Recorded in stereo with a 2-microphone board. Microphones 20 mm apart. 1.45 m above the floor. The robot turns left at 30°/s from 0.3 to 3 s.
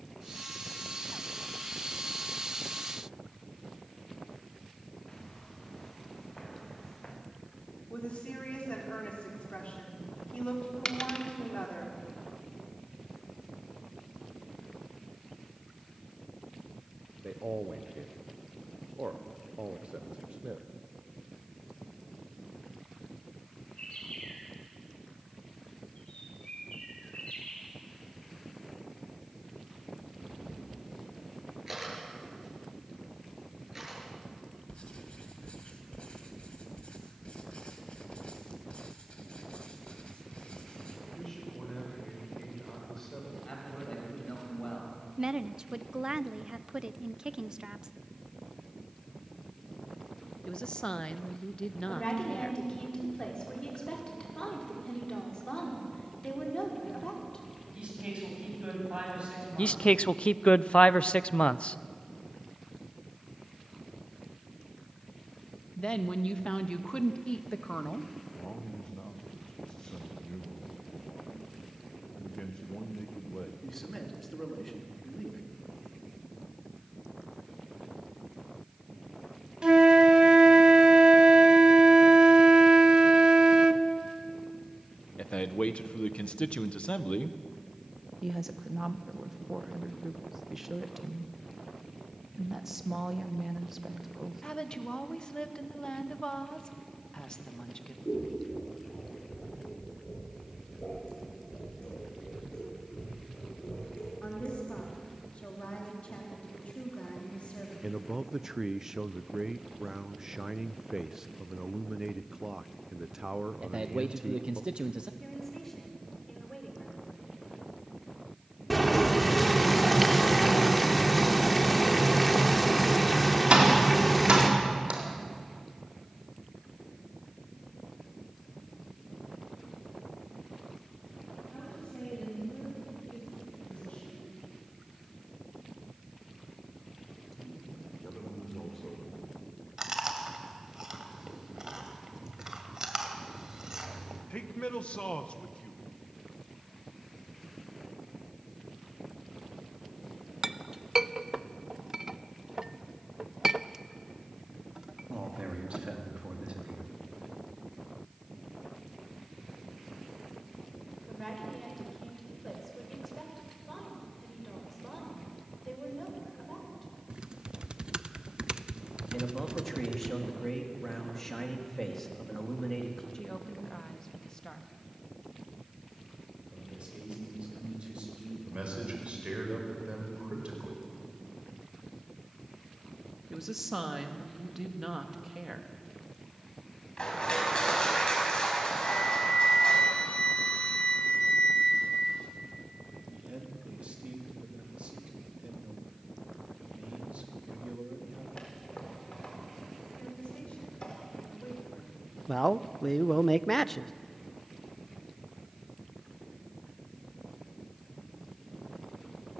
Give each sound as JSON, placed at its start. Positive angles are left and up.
{"t": 5.1, "sound": "footsteps", "side_deg": 25, "distance_m": 5.0}
{"t": 7.9, "sound": "a woman speaking", "side_deg": 80, "distance_m": 4.5}
{"t": 10.8, "sound": "a dropped coin", "side_deg": 40, "distance_m": 1.3}
{"t": 17.2, "sound": "a man speaking", "side_deg": -70, "distance_m": 0.9}
{"t": 23.8, "sound": "a bird", "side_deg": 80, "distance_m": 6.0}
{"t": 30.2, "sound": "a camera shutter", "side_deg": -20, "distance_m": 7.5}
{"t": 34.7, "sound": "writing", "side_deg": 60, "distance_m": 3.0}
{"t": 41.1, "sound": "a man speaking", "side_deg": 20, "distance_m": 5.0}
{"t": 43.5, "sound": "a man speaking", "side_deg": 40, "distance_m": 7.0}
{"t": 45.2, "sound": "a woman speaking", "side_deg": -40, "distance_m": 0.6}
{"t": 50.5, "sound": "a woman speaking", "side_deg": 50, "distance_m": 0.7}
{"t": 51.9, "sound": "a woman speaking", "side_deg": 45, "distance_m": 5.0}
{"t": 57.7, "sound": "a man speaking", "side_deg": -55, "distance_m": 8.5}
{"t": 59.6, "sound": "a man speaking", "side_deg": 65, "distance_m": 0.5}
{"t": 65.8, "sound": "a woman speaking", "side_deg": 50, "distance_m": 1.4}
{"t": 68.3, "sound": "a man speaking", "side_deg": 50, "distance_m": 1.2}
{"t": 73.6, "sound": "a man speaking", "side_deg": 15, "distance_m": 3.0}
{"t": 79.6, "sound": "a flute", "side_deg": -40, "distance_m": 0.9}
{"t": 85.2, "sound": "a man speaking", "side_deg": 65, "distance_m": 1.0}
{"t": 88.2, "sound": "a woman speaking", "side_deg": -15, "distance_m": 1.5}
{"t": 94.4, "sound": "a woman speaking", "side_deg": 40, "distance_m": 1.4}
{"t": 98.0, "sound": "scissors", "side_deg": 60, "distance_m": 7.0}
{"t": 104.2, "sound": "a woman speaking", "side_deg": 80, "distance_m": 3.0}
{"t": 107.8, "sound": "a man speaking", "side_deg": -25, "distance_m": 0.5}
{"t": 113.6, "sound": "a man speaking", "side_deg": -50, "distance_m": 0.8}
{"t": 115.2, "sound": "a woman speaking", "side_deg": 15, "distance_m": 4.5}
{"t": 118.7, "sound": "boiling", "side_deg": 5, "distance_m": 2.5}
{"t": 123.5, "sound": "tapping", "side_deg": -55, "distance_m": 4.0}
{"t": 124.9, "sound": "tapping", "side_deg": -80, "distance_m": 3.0}
{"t": 131.5, "sound": "a woman speaking", "side_deg": 65, "distance_m": 8.0}
{"t": 137.3, "sound": "a man speaking", "side_deg": 15, "distance_m": 4.5}
{"t": 139.8, "sound": "chewing", "side_deg": -30, "distance_m": 2.5}
{"t": 144.3, "sound": "a man speaking", "side_deg": 70, "distance_m": 1.2}
{"t": 150.4, "sound": "a clink", "side_deg": -25, "distance_m": 0.6}
{"t": 155.1, "sound": "a man speaking", "side_deg": -60, "distance_m": 3.0}
{"t": 161.1, "sound": "a woman speaking", "side_deg": 5, "distance_m": 5.5}
{"t": 167.1, "sound": "typing on a keyboard", "side_deg": -50, "distance_m": 0.6}
{"t": 169.1, "sound": "a man speaking", "side_deg": 15, "distance_m": 3.0}
{"t": 173.1, "sound": "a woman speaking", "side_deg": 35, "distance_m": 1.8}
{"t": 176.5, "sound": "a man speaking", "side_deg": -60, "distance_m": 5.5}
{"t": 178.5, "sound": "a man speaking", "side_deg": -65, "distance_m": 5.0}
{"t": 183.3, "sound": "a woman speaking", "side_deg": -20, "distance_m": 2.0}
{"t": 187.0, "sound": "crushing", "side_deg": 45, "distance_m": 6.0}
{"t": 188.8, "sound": "a flute", "side_deg": 70, "distance_m": 3.0}
{"t": 193.1, "sound": "a man speaking", "side_deg": -80, "distance_m": 3.0}
{"t": 198.4, "sound": "a toilet flushing", "side_deg": 50, "distance_m": 4.0}
{"t": 200.0, "sound": "a woman speaking", "side_deg": 80, "distance_m": 5.5}
{"t": 202.3, "sound": "a man speaking", "side_deg": 15, "distance_m": 0.6}